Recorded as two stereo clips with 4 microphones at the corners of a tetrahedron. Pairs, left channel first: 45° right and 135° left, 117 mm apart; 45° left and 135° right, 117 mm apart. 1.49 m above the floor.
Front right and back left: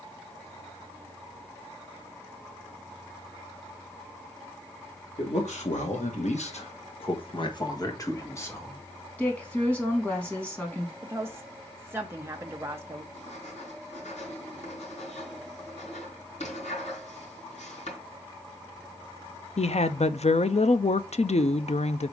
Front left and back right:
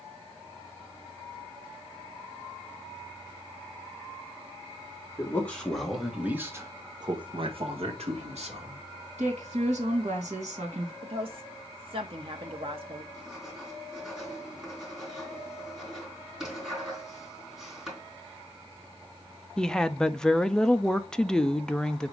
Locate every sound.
5.2 s a man speaking: 25° right, 1.6 m; by 8.8 s 120° right, 2 m
9.2 s a woman speaking: 120° right, 2.5 m
11.0 s a woman speaking: 160° right, 0.7 m
13.1 s writing: 50° right, 4.5 m
19.6 s a woman speaking: 40° right, 0.5 m